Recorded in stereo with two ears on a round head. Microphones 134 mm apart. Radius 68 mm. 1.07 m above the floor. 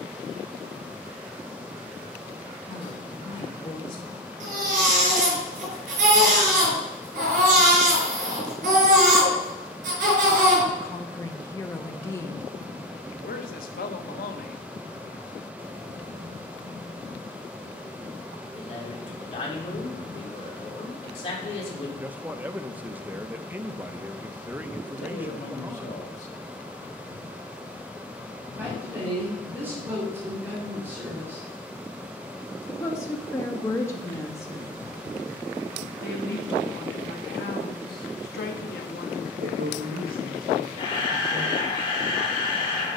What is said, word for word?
Exactly as it would. Just what evidence is there that anybody there gets their information from the hospitals? I pay this vote to the government service. The most fair word to answer. They need to like hours, striking at one of the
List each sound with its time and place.
2.7 s a woman speaking: 35° left (ahead or behind), 3 m
4.4 s a baby crying: 55° right (ahead or behind), 5 m
10.8 s a woman speaking: 20° left (ahead or behind), 0.8 m
13.2 s a man speaking: 65° left (ahead or behind), 1.2 m
18.5 s a man speaking: 40° left (ahead or behind), 3 m
22.0 s a man speaking: 15° right (ahead or behind), 0.6 m
25.0 s a man speaking: 60° left (ahead or behind), 1.7 m
28.6 s a woman speaking: 15° right (ahead or behind), 3 m
32.7 s a woman speaking: 20° left (ahead or behind), 1.6 m
36.0 s a woman speaking: 70° left (ahead or behind), 1.8 m
39.4 s a woman speaking: 80° right, 1.1 m
40.8 s a camera shutter: 35° left (ahead or behind), 2.5 m